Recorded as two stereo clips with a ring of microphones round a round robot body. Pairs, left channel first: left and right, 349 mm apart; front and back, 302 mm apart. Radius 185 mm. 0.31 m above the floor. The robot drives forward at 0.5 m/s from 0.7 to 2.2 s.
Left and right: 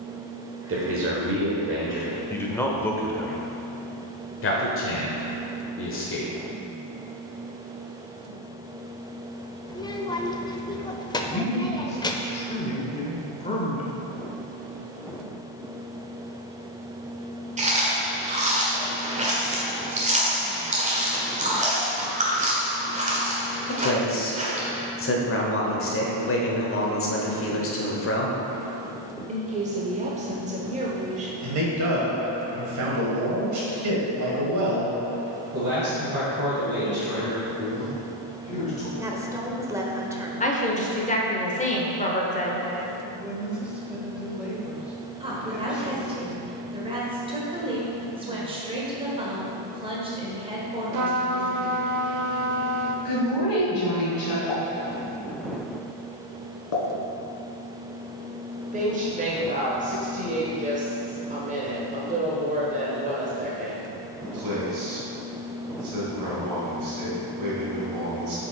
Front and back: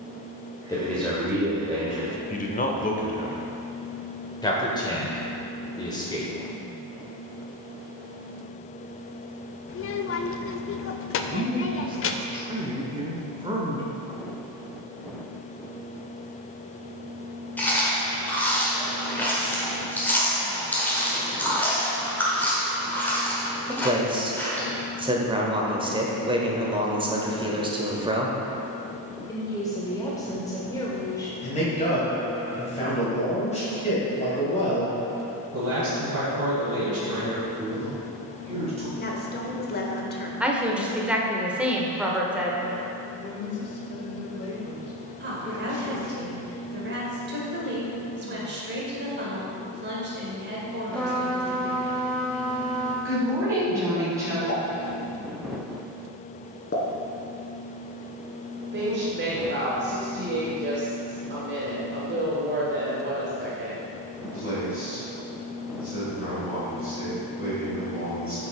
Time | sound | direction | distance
0.7 | a man speaking | 70° right | 1.0 m
2.3 | a man speaking | 15° left | 0.9 m
4.4 | a man speaking | 70° left | 1.1 m
9.7 | a child speaking | 15° left | 0.6 m
11.2 | a man speaking | 130° left | 1.0 m
17.6 | chewing | 75° right | 1.4 m
23.7 | a man speaking | 115° left | 1.3 m
29.3 | a woman speaking | 60° right | 0.9 m
31.4 | a man speaking | 65° right | 2 m
35.5 | a man speaking | 145° right | 1.9 m
37.6 | a man speaking | 135° left | 1.2 m
39.0 | a woman speaking | 15° right | 1.0 m
40.4 | a woman speaking | 100° left | 1.0 m
43.1 | a woman speaking | 5° right | 1.4 m
45.2 | a woman speaking | 155° right | 1.6 m
50.9 | a trumpet | 85° right | 0.6 m
53.0 | a woman speaking | 100° left | 2.5 m
54.5 | a pop | 60° left | 1.0 m
58.6 | a woman speaking | 150° right | 1.2 m
64.2 | a man speaking | 105° right | 2.5 m